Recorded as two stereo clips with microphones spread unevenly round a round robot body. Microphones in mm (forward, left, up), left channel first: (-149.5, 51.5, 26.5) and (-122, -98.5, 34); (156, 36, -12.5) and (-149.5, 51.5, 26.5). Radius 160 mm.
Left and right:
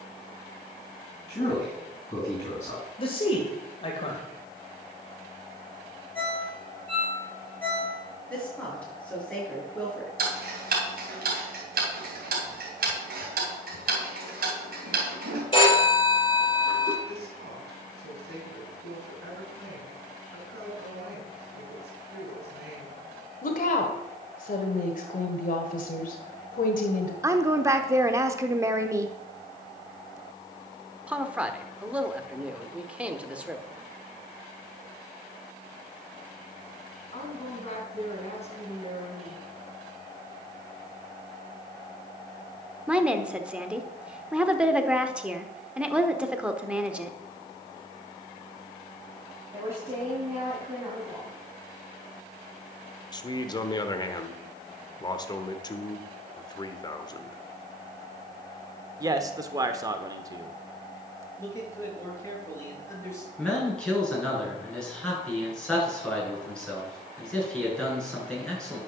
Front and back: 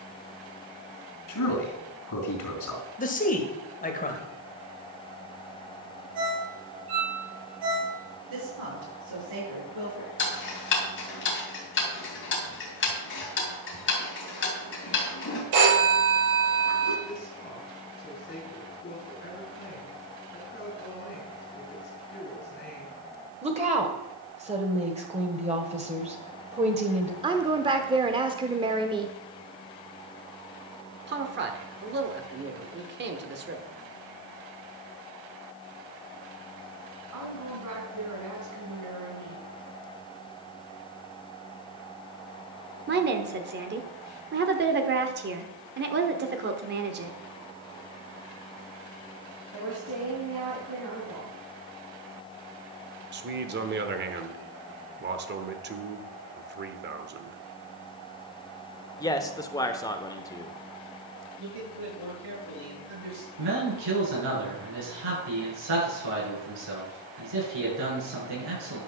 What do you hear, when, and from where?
1.3 s a man speaking: 40° left, 3 m
3.0 s a man speaking: 50° left, 1.9 m
6.2 s a ringtone: straight behind, 5 m
8.3 s a woman speaking: straight behind, 6.5 m
10.2 s ticking: 55° right, 2.5 m
15.5 s a phone ringing: 160° left, 7 m
17.1 s a woman speaking: 65° right, 4 m
23.4 s a woman speaking: 105° left, 1.4 m
27.2 s a woman speaking: 115° right, 0.8 m
31.1 s a man speaking: 160° right, 1.3 m
37.1 s a woman speaking: 150° left, 5 m
42.9 s a woman speaking: 160° right, 1.2 m
49.5 s a woman speaking: 155° right, 4 m
53.1 s a man speaking: 135° left, 1.2 m
59.0 s a man speaking: 45° right, 0.8 m
61.4 s a man speaking: 175° left, 6.5 m
63.4 s a man speaking: 175° right, 7 m